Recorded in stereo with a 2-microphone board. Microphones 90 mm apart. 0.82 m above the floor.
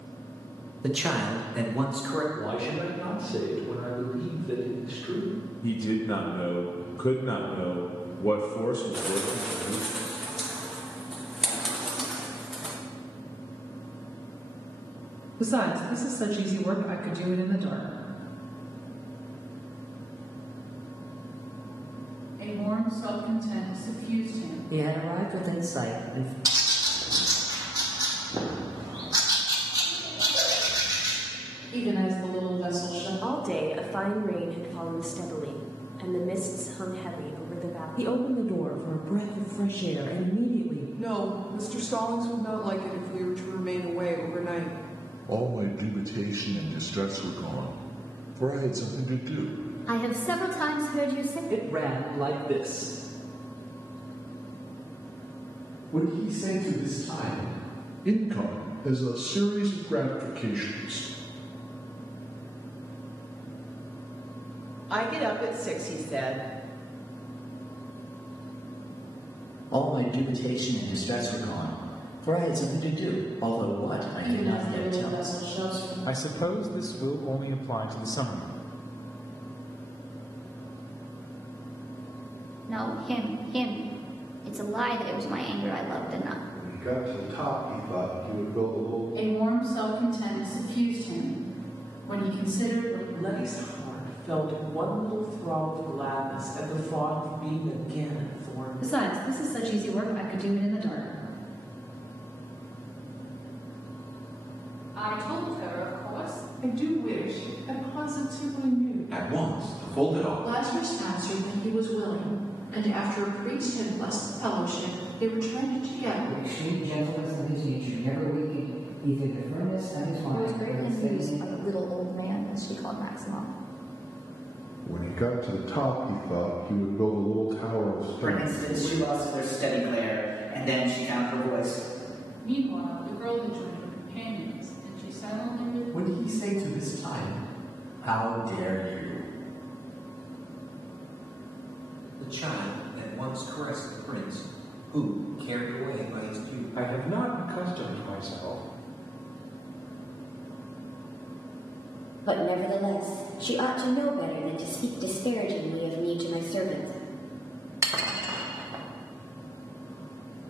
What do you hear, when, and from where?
0.8 s a man speaking: 5° right (ahead or behind), 0.8 m
2.3 s a man speaking: 10° right (ahead or behind), 2 m
5.6 s a man speaking: 40° left (ahead or behind), 0.7 m
8.9 s a bird: centre (ahead or behind), 0.8 m
15.4 s a woman speaking: 25° right (ahead or behind), 0.9 m
22.4 s a woman speaking: 35° right (ahead or behind), 1.8 m
24.7 s a man speaking: 40° right (ahead or behind), 0.7 m
26.4 s a bird: 40° right (ahead or behind), 1.1 m
31.7 s a woman speaking: 15° left (ahead or behind), 3 m
33.2 s a woman speaking: 5° left (ahead or behind), 0.6 m
38.0 s a woman speaking: 25° left (ahead or behind), 0.5 m
41.0 s a woman speaking: 5° left (ahead or behind), 0.9 m
45.3 s a man speaking: 40° right (ahead or behind), 0.6 m
49.9 s a woman speaking: 20° left (ahead or behind), 0.6 m
51.5 s a man speaking: 20° right (ahead or behind), 1.0 m
55.9 s a man speaking: 15° left (ahead or behind), 1.8 m
58.0 s a man speaking: 5° right (ahead or behind), 0.6 m
64.9 s a woman speaking: 10° right (ahead or behind), 0.7 m
69.7 s a man speaking: 45° left (ahead or behind), 0.9 m
74.2 s a woman speaking: 55° right (ahead or behind), 1.4 m
76.1 s a man speaking: 45° left (ahead or behind), 0.5 m
82.7 s a woman speaking: centre (ahead or behind), 0.7 m
86.5 s a man speaking: 15° right (ahead or behind), 1.8 m
89.2 s a woman speaking: 55° left (ahead or behind), 1.5 m
93.1 s a woman speaking: 5° right (ahead or behind), 2 m
98.8 s a woman speaking: 10° left (ahead or behind), 1.0 m
105.0 s a woman speaking: centre (ahead or behind), 1.9 m
106.6 s a woman speaking: 5° left (ahead or behind), 2 m
109.1 s a man speaking: 10° left (ahead or behind), 1.8 m
110.4 s a woman speaking: 20° left (ahead or behind), 2.5 m
116.3 s a man speaking: 30° right (ahead or behind), 1.9 m
120.3 s a woman speaking: 35° left (ahead or behind), 0.6 m
124.9 s a man speaking: 35° left (ahead or behind), 0.5 m
128.2 s a man speaking: 30° left (ahead or behind), 2 m
132.4 s a woman speaking: 10° left (ahead or behind), 2 m
135.9 s a man speaking: 35° left (ahead or behind), 2 m
142.2 s a man speaking: 65° right (ahead or behind), 1.2 m
146.8 s a man speaking: 40° left (ahead or behind), 1.2 m
152.3 s a woman speaking: 55° left (ahead or behind), 0.9 m
157.8 s dishes clattering: 35° right (ahead or behind), 0.6 m